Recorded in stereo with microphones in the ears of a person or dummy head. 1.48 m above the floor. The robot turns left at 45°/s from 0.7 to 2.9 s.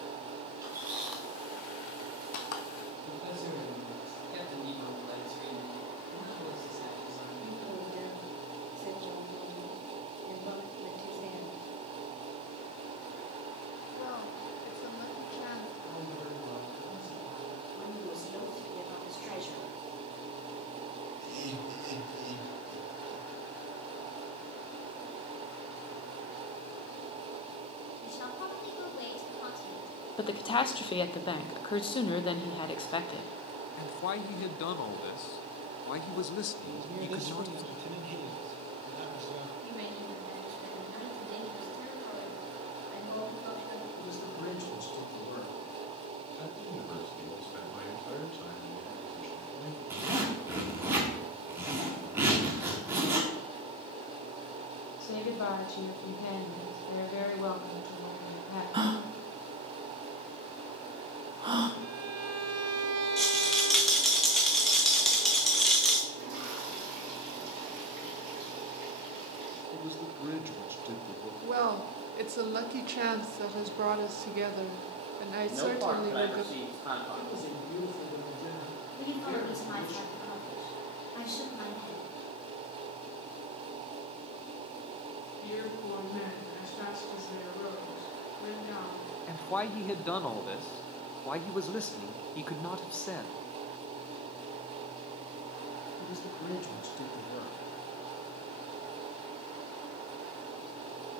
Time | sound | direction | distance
0.6 | a squeak | 20° right (ahead or behind) | 1.1 m
3.0 | a man speaking | 50° right (ahead or behind) | 1.6 m
7.4 | a woman speaking | 40° right (ahead or behind) | 2 m
13.9 | a woman speaking | 55° left (ahead or behind) | 0.8 m
15.8 | a woman speaking | 30° right (ahead or behind) | 3 m
17.7 | a woman speaking | centre (ahead or behind) | 2.5 m
21.2 | laughter | 85° right | 1.8 m
28.0 | a woman speaking | 50° left (ahead or behind) | 1.5 m
30.2 | a woman speaking | 20° left (ahead or behind) | 0.7 m
33.8 | a man speaking | 60° left (ahead or behind) | 0.5 m
36.6 | a man speaking | 35° right (ahead or behind) | 1.1 m
39.6 | a woman speaking | 70° right (ahead or behind) | 4 m
44.0 | a man speaking | 45° left (ahead or behind) | 2 m
46.4 | a man speaking | 10° left (ahead or behind) | 3.5 m
49.9 | a zipper | 10° right (ahead or behind) | 1.8 m
55.0 | a woman speaking | 90° left | 0.9 m
58.7 | a gasp | 25° right (ahead or behind) | 0.8 m
61.8 | a violin | 80° right | 0.9 m
63.2 | a rattle | centre (ahead or behind) | 1.1 m
66.1 | a toilet flushing | 60° right (ahead or behind) | 2.5 m
69.7 | a man speaking | 10° right (ahead or behind) | 0.8 m
71.4 | a woman speaking | 50° right (ahead or behind) | 0.7 m
75.4 | a man speaking | 25° right (ahead or behind) | 1.2 m
77.2 | a woman speaking | 70° left (ahead or behind) | 4 m
79.0 | a woman speaking | 25° left (ahead or behind) | 2.5 m
85.4 | a woman speaking | 55° left (ahead or behind) | 1.9 m
89.3 | a man speaking | 15° left (ahead or behind) | 0.6 m
96.0 | a man speaking | 40° left (ahead or behind) | 1.2 m